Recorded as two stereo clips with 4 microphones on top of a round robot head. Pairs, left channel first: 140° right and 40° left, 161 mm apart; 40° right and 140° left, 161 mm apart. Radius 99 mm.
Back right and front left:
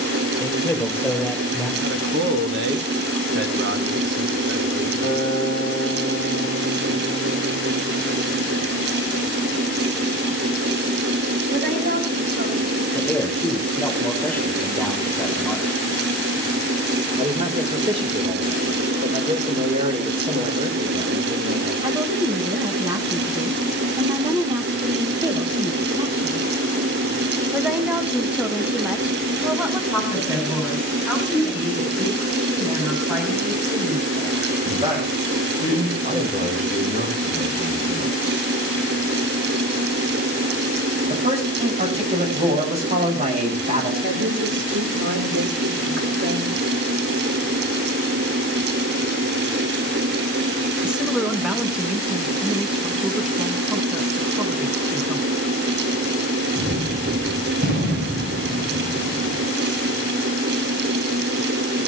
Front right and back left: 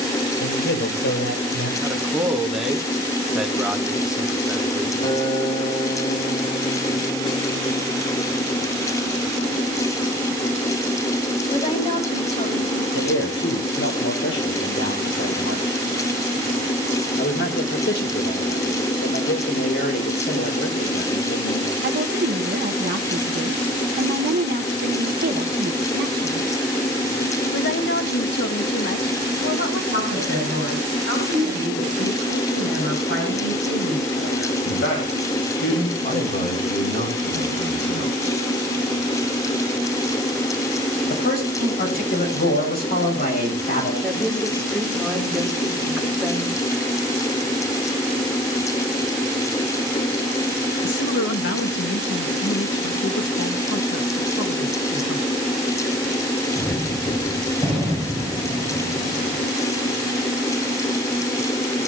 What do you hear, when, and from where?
0.4 s a man speaking: 60° right, 4.5 m
1.8 s a man speaking: 50° left, 2.0 m
5.0 s a guitar: 15° left, 3.5 m
11.5 s a woman speaking: 10° left, 7 m
12.9 s a man speaking: 55° right, 5.5 m
17.2 s a man speaking: 15° right, 4 m
21.8 s a woman speaking: 105° left, 1.1 m
27.5 s a woman speaking: 40° right, 1.8 m
29.9 s a woman speaking: 40° right, 8.5 m
34.6 s a man speaking: 20° right, 6.5 m
36.0 s a man speaking: 5° left, 7 m
41.1 s a man speaking: 10° right, 6.5 m
44.0 s a woman speaking: 40° left, 4 m
50.8 s a man speaking: 45° right, 1.5 m
56.5 s a gunshot: 30° left, 8.5 m